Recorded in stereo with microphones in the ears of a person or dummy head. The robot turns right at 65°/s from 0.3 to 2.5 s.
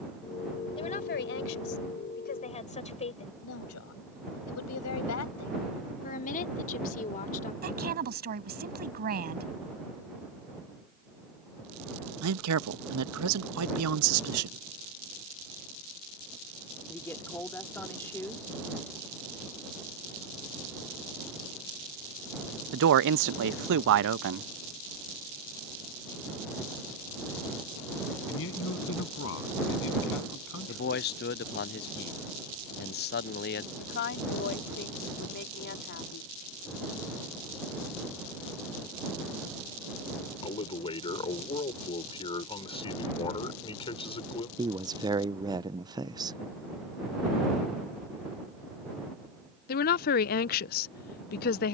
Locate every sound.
0.8 s a woman speaking: 25° left; by 3.3 s 140° left
3.4 s a woman speaking: 80° left
6.0 s a woman speaking: 40° left (ahead or behind)
7.6 s a woman speaking: 40° right (ahead or behind)
12.2 s a woman speaking: 75° right (ahead or behind)
16.9 s a man speaking: 10° left (ahead or behind)
22.7 s a man speaking: 55° right (ahead or behind)
28.3 s a man speaking: 70° left (ahead or behind)
30.7 s a man speaking: 45° left (ahead or behind)
33.8 s a woman speaking: 60° left (ahead or behind)
40.4 s a man speaking: 35° left (ahead or behind)
44.6 s a man speaking: 10° right (ahead or behind)
49.7 s a woman speaking: 40° left (ahead or behind)